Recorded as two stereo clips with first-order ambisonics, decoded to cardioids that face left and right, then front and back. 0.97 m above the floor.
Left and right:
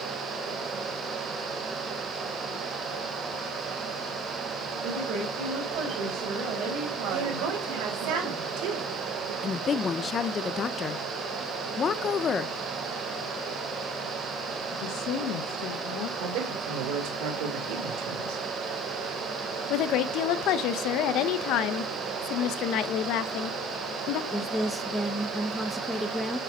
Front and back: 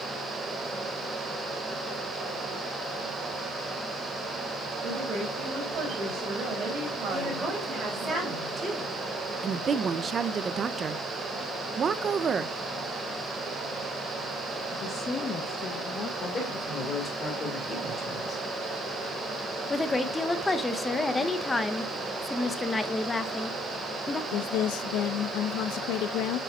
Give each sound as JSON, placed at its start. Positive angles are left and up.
{"t": 4.8, "sound": "a woman speaking", "azimuth_deg": -125, "distance_m": 4.5}
{"t": 7.1, "sound": "a woman speaking", "azimuth_deg": -100, "distance_m": 5.0}
{"t": 9.4, "sound": "a woman speaking", "azimuth_deg": 135, "distance_m": 0.6}
{"t": 14.7, "sound": "a woman speaking", "azimuth_deg": 65, "distance_m": 1.1}
{"t": 16.2, "sound": "a man speaking", "azimuth_deg": -70, "distance_m": 2.5}
{"t": 19.7, "sound": "a woman speaking", "azimuth_deg": 80, "distance_m": 1.0}
{"t": 24.3, "sound": "a woman speaking", "azimuth_deg": 5, "distance_m": 1.0}